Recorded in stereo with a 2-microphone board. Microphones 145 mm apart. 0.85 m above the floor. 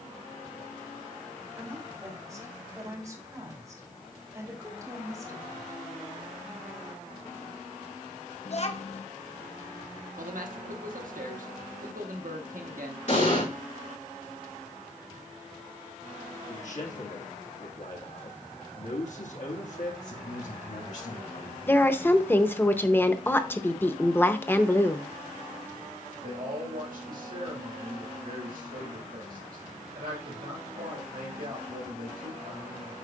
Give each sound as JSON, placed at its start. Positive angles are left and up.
{"t": 1.6, "sound": "a woman speaking", "side_deg": -25, "distance_m": 3.0}
{"t": 8.4, "sound": "a child speaking", "side_deg": 50, "distance_m": 0.8}
{"t": 10.2, "sound": "a man speaking", "side_deg": -70, "distance_m": 1.0}
{"t": 13.1, "sound": "an explosion", "side_deg": 55, "distance_m": 5.0}
{"t": 16.5, "sound": "a man speaking", "side_deg": 55, "distance_m": 1.6}
{"t": 20.0, "sound": "a man speaking", "side_deg": 55, "distance_m": 4.0}
{"t": 21.7, "sound": "a woman speaking", "side_deg": 15, "distance_m": 0.6}
{"t": 26.2, "sound": "a man speaking", "side_deg": -70, "distance_m": 1.7}